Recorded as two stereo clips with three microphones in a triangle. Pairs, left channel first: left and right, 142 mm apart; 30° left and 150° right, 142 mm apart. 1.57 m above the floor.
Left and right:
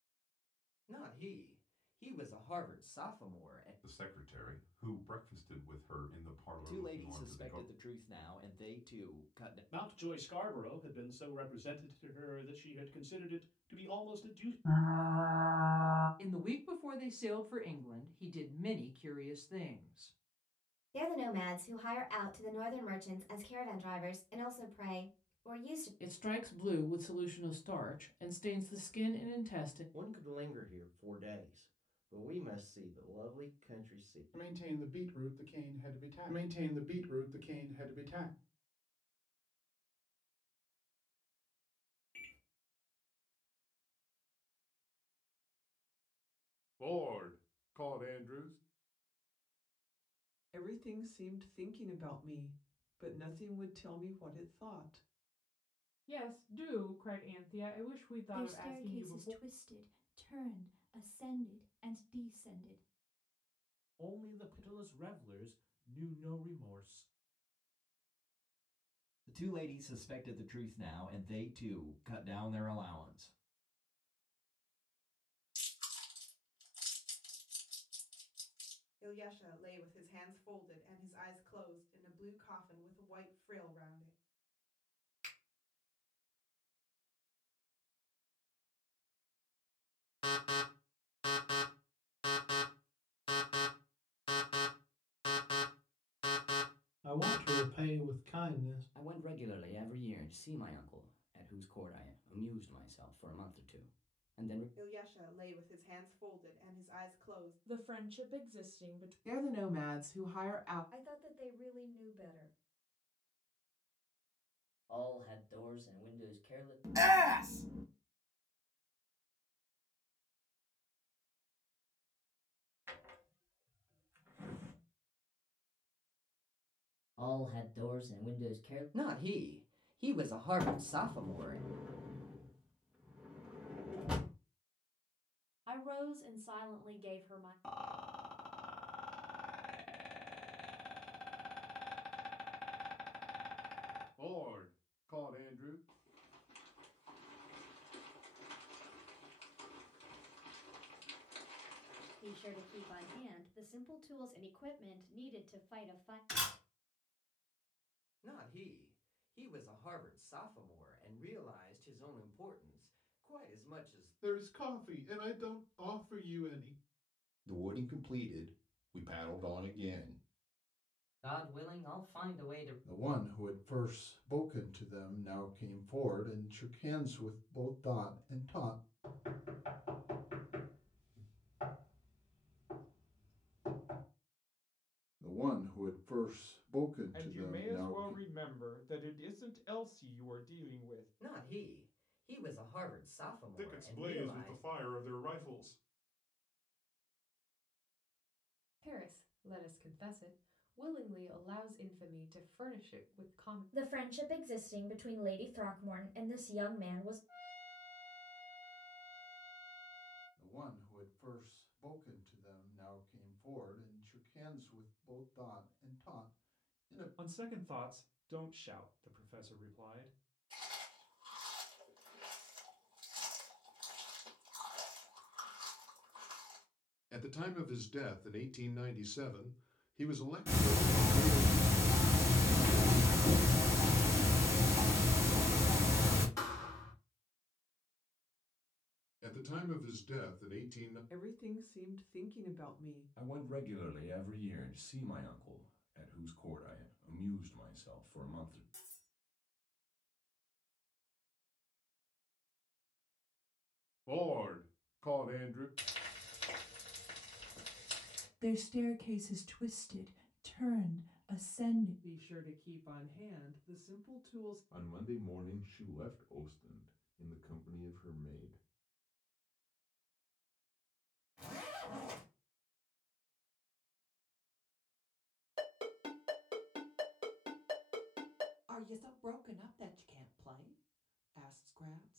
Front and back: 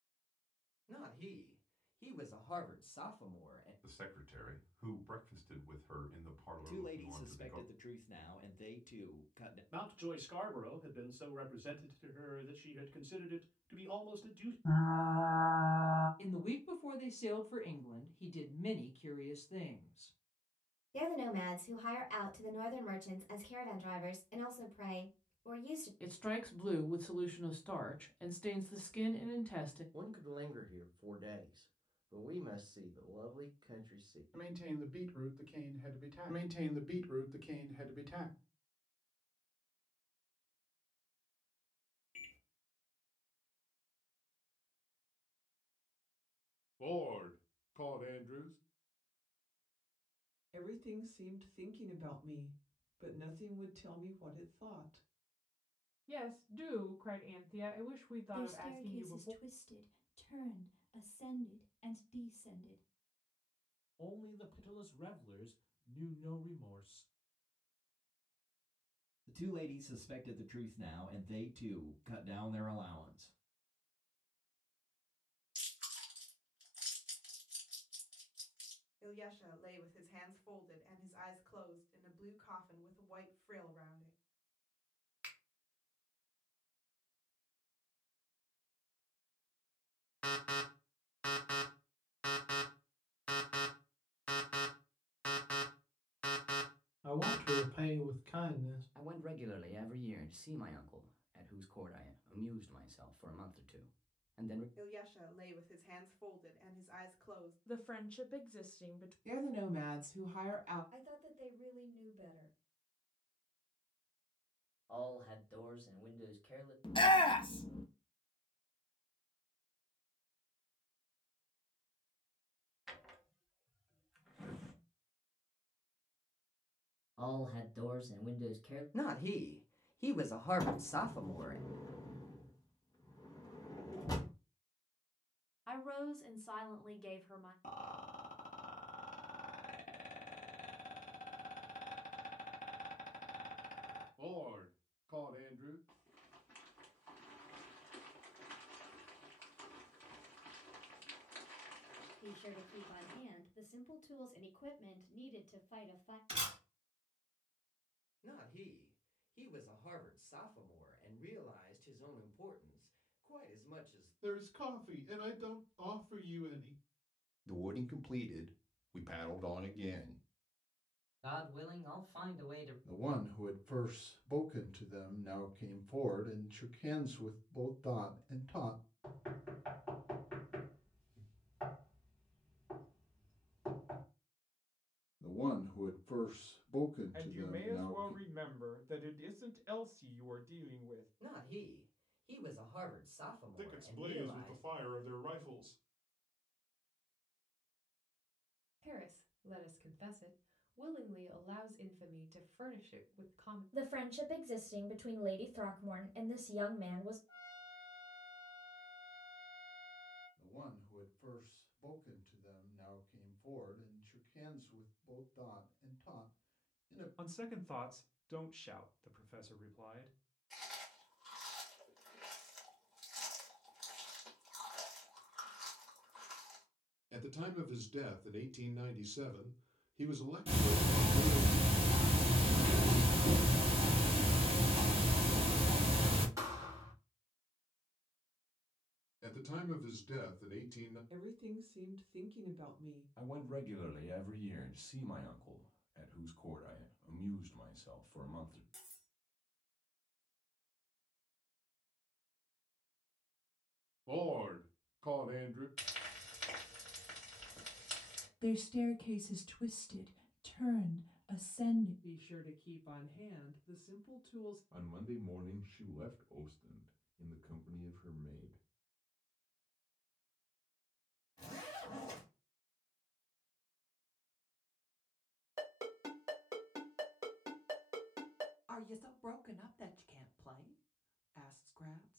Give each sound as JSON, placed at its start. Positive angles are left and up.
{"t": 0.9, "sound": "a woman speaking", "azimuth_deg": 120, "distance_m": 1.5}
{"t": 3.8, "sound": "a man speaking", "azimuth_deg": 135, "distance_m": 1.4}
{"t": 6.6, "sound": "a man speaking", "azimuth_deg": 35, "distance_m": 0.5}
{"t": 9.7, "sound": "a man speaking", "azimuth_deg": 135, "distance_m": 1.0}
{"t": 14.7, "sound": "frying", "azimuth_deg": 30, "distance_m": 0.6}
{"t": 16.2, "sound": "a woman speaking", "azimuth_deg": -10, "distance_m": 0.8}
{"t": 20.9, "sound": "a woman speaking", "azimuth_deg": 50, "distance_m": 0.8}
{"t": 26.0, "sound": "a woman speaking", "azimuth_deg": 110, "distance_m": 0.6}
{"t": 29.9, "sound": "a man speaking", "azimuth_deg": -95, "distance_m": 0.7}
{"t": 34.3, "sound": "a man speaking", "azimuth_deg": 125, "distance_m": 1.3}
{"t": 36.3, "sound": "a man speaking", "azimuth_deg": -60, "distance_m": 0.9}
{"t": 42.1, "sound": "a microwave", "azimuth_deg": 15, "distance_m": 0.7}
{"t": 46.8, "sound": "a man speaking", "azimuth_deg": 15, "distance_m": 0.5}
{"t": 50.5, "sound": "a woman speaking", "azimuth_deg": 180, "distance_m": 1.3}
{"t": 56.1, "sound": "a woman speaking", "azimuth_deg": 135, "distance_m": 0.6}
{"t": 58.3, "sound": "a woman speaking", "azimuth_deg": -10, "distance_m": 0.9}
{"t": 64.0, "sound": "a man speaking", "azimuth_deg": -15, "distance_m": 0.9}
{"t": 69.3, "sound": "a man speaking", "azimuth_deg": 180, "distance_m": 1.6}
{"t": 75.5, "sound": "chewing", "azimuth_deg": 130, "distance_m": 1.9}
{"t": 79.0, "sound": "a woman speaking", "azimuth_deg": 120, "distance_m": 1.4}
{"t": 85.2, "sound": "a finger snap", "azimuth_deg": -70, "distance_m": 1.1}
{"t": 90.2, "sound": "an alarm", "azimuth_deg": 105, "distance_m": 0.7}
{"t": 97.0, "sound": "a man speaking", "azimuth_deg": -75, "distance_m": 1.1}
{"t": 99.0, "sound": "a man speaking", "azimuth_deg": 130, "distance_m": 0.6}
{"t": 104.8, "sound": "a woman speaking", "azimuth_deg": -60, "distance_m": 0.9}
{"t": 107.7, "sound": "a woman speaking", "azimuth_deg": -50, "distance_m": 0.6}
{"t": 109.2, "sound": "a woman speaking", "azimuth_deg": -175, "distance_m": 1.3}
{"t": 110.9, "sound": "a woman speaking", "azimuth_deg": -170, "distance_m": 1.0}
{"t": 114.9, "sound": "a man speaking", "azimuth_deg": 110, "distance_m": 1.2}
{"t": 116.8, "sound": "a shout", "azimuth_deg": -25, "distance_m": 0.6}
{"t": 122.9, "sound": "a drawer", "azimuth_deg": -65, "distance_m": 0.6}
{"t": 127.2, "sound": "a man speaking", "azimuth_deg": 120, "distance_m": 1.7}
{"t": 128.9, "sound": "a woman speaking", "azimuth_deg": -40, "distance_m": 0.6}
{"t": 130.6, "sound": "a sliding door", "azimuth_deg": -15, "distance_m": 0.7}
{"t": 135.7, "sound": "a woman speaking", "azimuth_deg": -55, "distance_m": 0.9}
{"t": 137.6, "sound": "a rattle", "azimuth_deg": 5, "distance_m": 0.7}
{"t": 144.2, "sound": "a man speaking", "azimuth_deg": 160, "distance_m": 0.9}
{"t": 145.9, "sound": "a rattle", "azimuth_deg": 100, "distance_m": 1.6}
{"t": 152.2, "sound": "a woman speaking", "azimuth_deg": 5, "distance_m": 0.9}
{"t": 156.3, "sound": "a camera shutter", "azimuth_deg": -175, "distance_m": 1.7}
{"t": 158.2, "sound": "a woman speaking", "azimuth_deg": 20, "distance_m": 1.0}
{"t": 164.2, "sound": "a man speaking", "azimuth_deg": 170, "distance_m": 1.1}
{"t": 167.5, "sound": "a man speaking", "azimuth_deg": -60, "distance_m": 0.6}
{"t": 171.2, "sound": "a man speaking", "azimuth_deg": 170, "distance_m": 1.5}
{"t": 172.8, "sound": "a man speaking", "azimuth_deg": 125, "distance_m": 1.5}
{"t": 179.0, "sound": "knocking", "azimuth_deg": 115, "distance_m": 1.5}
{"t": 185.2, "sound": "a man speaking", "azimuth_deg": -15, "distance_m": 0.5}
{"t": 187.1, "sound": "a woman speaking", "azimuth_deg": 150, "distance_m": 0.7}
{"t": 191.2, "sound": "a woman speaking", "azimuth_deg": 165, "distance_m": 1.3}
{"t": 193.6, "sound": "a man speaking", "azimuth_deg": 165, "distance_m": 1.2}
{"t": 198.8, "sound": "a woman speaking", "azimuth_deg": -135, "distance_m": 0.9}
{"t": 203.7, "sound": "a woman speaking", "azimuth_deg": -105, "distance_m": 0.7}
{"t": 207.3, "sound": "a trumpet", "azimuth_deg": -30, "distance_m": 1.1}
{"t": 210.4, "sound": "a man speaking", "azimuth_deg": 25, "distance_m": 1.1}
{"t": 217.2, "sound": "a man speaking", "azimuth_deg": -55, "distance_m": 0.6}
{"t": 220.5, "sound": "chewing", "azimuth_deg": -60, "distance_m": 1.2}
{"t": 227.1, "sound": "a man speaking", "azimuth_deg": 175, "distance_m": 0.8}
{"t": 230.5, "sound": "ticking", "azimuth_deg": -155, "distance_m": 0.7}
{"t": 236.4, "sound": "a thud", "azimuth_deg": 150, "distance_m": 1.3}
{"t": 239.2, "sound": "a man speaking", "azimuth_deg": 95, "distance_m": 1.0}
{"t": 241.1, "sound": "a woman speaking", "azimuth_deg": 170, "distance_m": 0.6}
{"t": 243.2, "sound": "a man speaking", "azimuth_deg": 95, "distance_m": 0.9}
{"t": 248.7, "sound": "cutlery clinking", "azimuth_deg": -65, "distance_m": 0.9}
{"t": 254.1, "sound": "a man speaking", "azimuth_deg": 160, "distance_m": 0.7}
{"t": 255.8, "sound": "frying", "azimuth_deg": 120, "distance_m": 1.8}
{"t": 258.4, "sound": "a woman speaking", "azimuth_deg": -25, "distance_m": 1.0}
{"t": 262.0, "sound": "a woman speaking", "azimuth_deg": -25, "distance_m": 0.8}
{"t": 264.7, "sound": "a man speaking", "azimuth_deg": 155, "distance_m": 0.8}
{"t": 271.4, "sound": "a zipper", "azimuth_deg": -10, "distance_m": 1.6}
{"t": 275.6, "sound": "a ringtone", "azimuth_deg": -100, "distance_m": 1.0}
{"t": 278.7, "sound": "a woman speaking", "azimuth_deg": -45, "distance_m": 0.9}